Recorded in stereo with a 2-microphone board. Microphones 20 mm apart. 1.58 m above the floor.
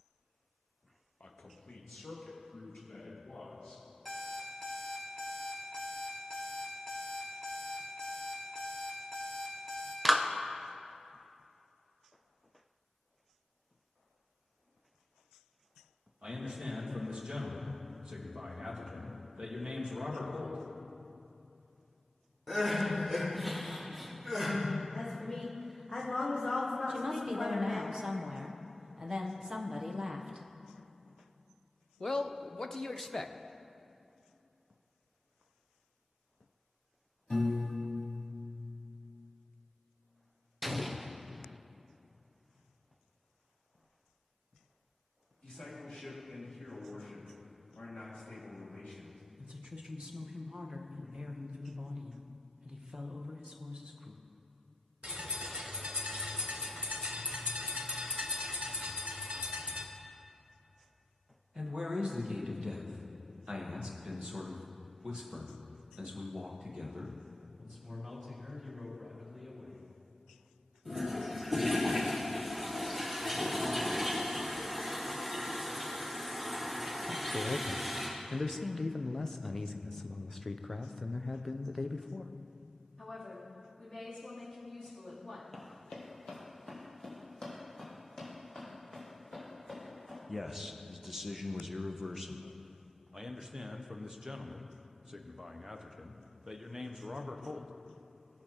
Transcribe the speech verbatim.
A complete circuit proved that it was. I understand from this gentleman, signifying Atherton, that your name's Robert Holt. As for me, I've long resolved not to She must be there now somewhere, and then somebody laughed. Well, what do you expect? Discipleship and hero worship are not stable relations. And Sir Tristram smote him harder and bare him through the body, and he fell over his horse's croup. And where is the gate of death? I asked in a sort of whisper as we walked together. Once more mounting her, he rode rapidly away. And there seemed even less uneasiness among the street crowds than there had been the day before. However, we may as well make him useful at once. Yes, his decision was irreversible. I understand from this gentleman, signifying Atherton, that your name's Robert Holt.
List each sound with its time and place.
1.2 s a man speaking: 75° left (ahead or behind), 0.8 m; by 3.8 s 85° left, 4 m
4.0 s an alarm clock: 30° left (ahead or behind), 1.9 m
10.1 s a clap: centre (ahead or behind), 0.6 m
16.2 s a man speaking: 55° right (ahead or behind), 1.8 m
22.5 s crying: 5° left (ahead or behind), 2.5 m
24.9 s a woman speaking: 40° left (ahead or behind), 1.1 m
26.9 s a woman speaking: 45° right (ahead or behind), 0.9 m
32.0 s a man speaking: 30° left (ahead or behind), 0.5 m
37.3 s a piano: 45° left (ahead or behind), 2.0 m
40.6 s an explosion: 15° right (ahead or behind), 0.5 m
45.4 s a man speaking: 85° left, 2.5 m
49.4 s a woman speaking: 65° right (ahead or behind), 0.9 m
55.0 s a bird: 75° right (ahead or behind), 0.8 m
61.5 s a man speaking: 55° right (ahead or behind), 1.3 m
67.6 s a man speaking: 25° right (ahead or behind), 3 m
70.8 s a toilet flushing: 5° right (ahead or behind), 3.5 m
77.1 s a man speaking: 30° left (ahead or behind), 0.5 m
83.0 s a woman speaking: 35° left (ahead or behind), 3 m
85.5 s running footsteps: 25° left (ahead or behind), 1.9 m; by 90.2 s 50° left (ahead or behind), 5.5 m
90.3 s a man speaking: 25° right (ahead or behind), 0.6 m
93.1 s a man speaking: 35° right (ahead or behind), 0.8 m